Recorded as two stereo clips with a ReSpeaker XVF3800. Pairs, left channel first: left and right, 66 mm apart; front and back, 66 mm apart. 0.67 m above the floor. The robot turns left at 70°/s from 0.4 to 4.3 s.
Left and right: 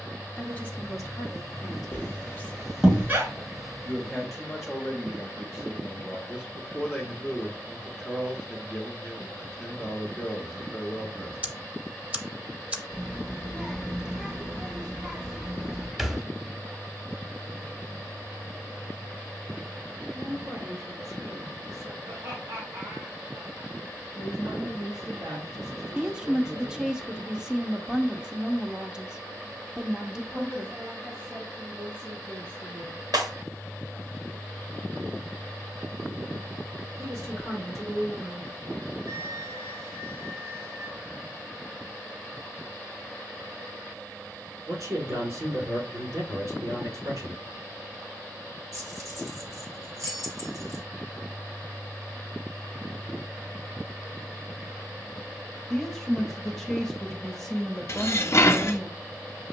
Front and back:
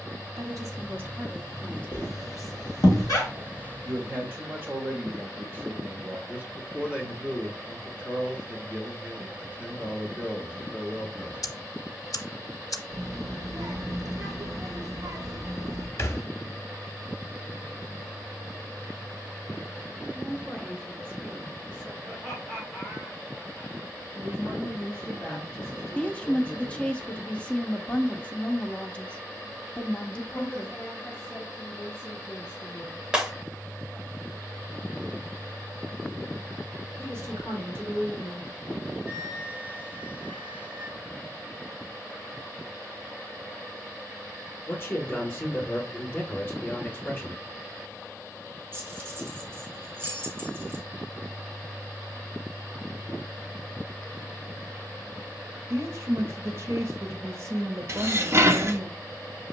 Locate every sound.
0.4 s a woman speaking: 165° left, 1.2 m; by 2.6 s 15° left, 1.2 m
1.9 s a squeak: 55° left, 1.5 m; by 3.3 s 40° right, 1.5 m
3.9 s a man speaking: 135° right, 1.0 m; by 6.2 s 170° right, 1.0 m
6.3 s a man speaking: 135° right, 1.2 m
11.4 s ticking: 25° right, 0.7 m
12.9 s a child speaking: 170° right, 1.0 m
16.0 s a thud: 5° right, 0.6 m
20.1 s a woman speaking: 65° right, 3 m
22.0 s laughter: 80° right, 2 m
24.1 s a woman speaking: 65° right, 3 m
25.9 s a woman speaking: 35° right, 0.7 m
30.3 s a woman speaking: 50° right, 1.4 m
33.1 s breaking glass: 100° right, 0.9 m
37.0 s a woman speaking: 130° right, 1.9 m
39.1 s a flute: 120° right, 0.7 m
44.7 s a man speaking: 65° right, 2.5 m
48.7 s keys jangling: 125° right, 1.3 m
55.7 s a woman speaking: 175° left, 0.9 m
57.9 s dishes clattering: 135° left, 0.6 m